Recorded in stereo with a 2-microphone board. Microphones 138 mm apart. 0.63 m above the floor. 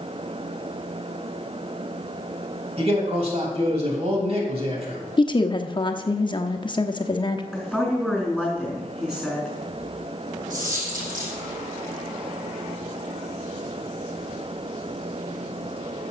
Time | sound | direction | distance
2.8 | a man speaking | 45° right (ahead or behind) | 3.5 m
5.2 | a woman speaking | 35° left (ahead or behind) | 0.8 m
7.5 | a woman speaking | centre (ahead or behind) | 4.5 m
10.5 | a dropped coin | 75° right (ahead or behind) | 6 m